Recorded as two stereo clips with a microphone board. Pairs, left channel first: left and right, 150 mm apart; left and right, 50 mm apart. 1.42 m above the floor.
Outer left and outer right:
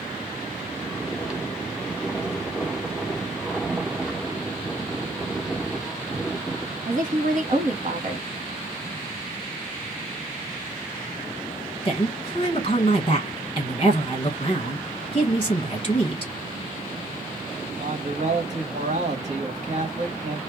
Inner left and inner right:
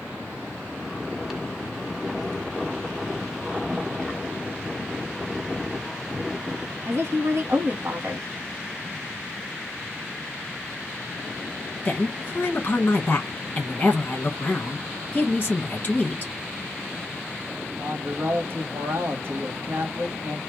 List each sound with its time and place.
0.7 s snoring: 5° right (ahead or behind), 0.6 m
6.8 s a woman speaking: 60° right (ahead or behind), 1.0 m
11.8 s a woman speaking: 35° left (ahead or behind), 1.3 m
17.8 s a man speaking: 55° right (ahead or behind), 1.2 m